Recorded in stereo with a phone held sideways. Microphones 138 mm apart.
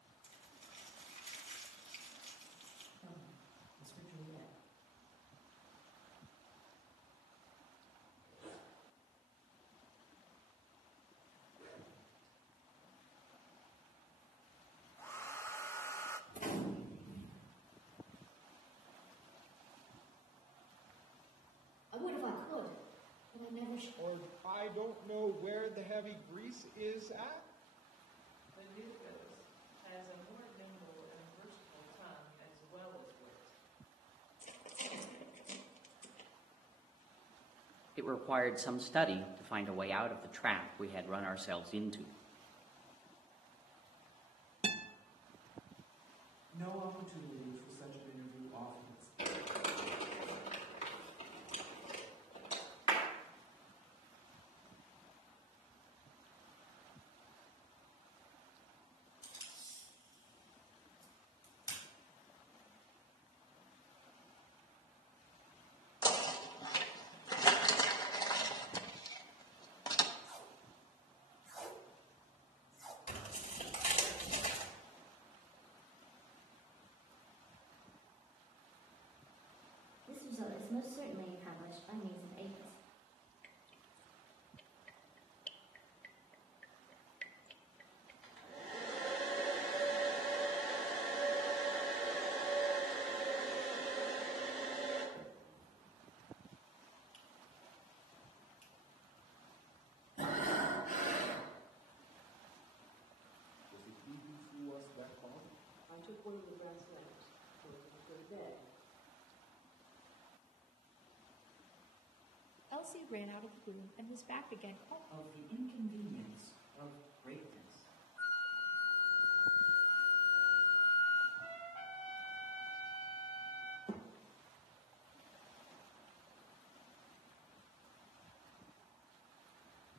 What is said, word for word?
Let's picture again. I would if I could, but I never should. Or I don't know where the heavy grease is at. The Nucos has a more nimble and versatile tongue as well as wit. It required some study to find a way out of the trap we had run ourselves into. No opportunity for such an interview offers. Is most certainly accomplished by means of apis. Was it easy for us that far? I took one of the brass lamps, so it was pretty bad. Elsie ran out of the room and was back again. Of the inconvenience of greatness.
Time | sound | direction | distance
0.2 | crumpling | 65° left (ahead or behind) | 2 m
3.0 | a woman speaking | 25° right (ahead or behind) | 3.5 m
8.0 | a zipper | centre (ahead or behind) | 4.5 m
15.0 | a hair dryer | 15° left (ahead or behind) | 0.5 m
16.3 | a gunshot | 75° left (ahead or behind) | 0.9 m
21.9 | a woman speaking | 75° left (ahead or behind) | 2.5 m
24.0 | a woman speaking | 65° right (ahead or behind) | 0.7 m
28.5 | a woman speaking | 25° left (ahead or behind) | 4 m
34.4 | a rattle | 60° left (ahead or behind) | 0.8 m
38.0 | a man speaking | 5° right (ahead or behind) | 0.6 m
44.6 | a guitar | 40° right (ahead or behind) | 0.5 m
46.5 | a woman speaking | 20° right (ahead or behind) | 2.5 m
49.2 | crumpling | 60° left (ahead or behind) | 2.5 m
52.9 | a clap | 40° left (ahead or behind) | 1.7 m
59.2 | tape being pulled | 25° left (ahead or behind) | 4.5 m
66.0 | knocking | 30° left (ahead or behind) | 0.7 m
70.2 | tape being pulled | centre (ahead or behind) | 1.4 m
73.1 | tearing paper | 75° left (ahead or behind) | 2.5 m
80.1 | a woman speaking | 15° right (ahead or behind) | 1.4 m
83.4 | dripping | 10° left (ahead or behind) | 0.5 m
88.2 | a hair dryer | centre (ahead or behind) | 4 m
95.2 | a finger snap | 70° left (ahead or behind) | 2.5 m
100.2 | breathing | 80° left | 3 m
103.7 | a man speaking | 35° left (ahead or behind) | 1.6 m
105.9 | a woman speaking | 45° left (ahead or behind) | 2 m
112.7 | a woman speaking | 60° left (ahead or behind) | 0.6 m
115.1 | a woman speaking | 15° left (ahead or behind) | 3.5 m
118.2 | a flute | 15° left (ahead or behind) | 1.8 m
121.4 | a trumpet | 65° left (ahead or behind) | 1.5 m
123.9 | a thud | 60° left (ahead or behind) | 2.5 m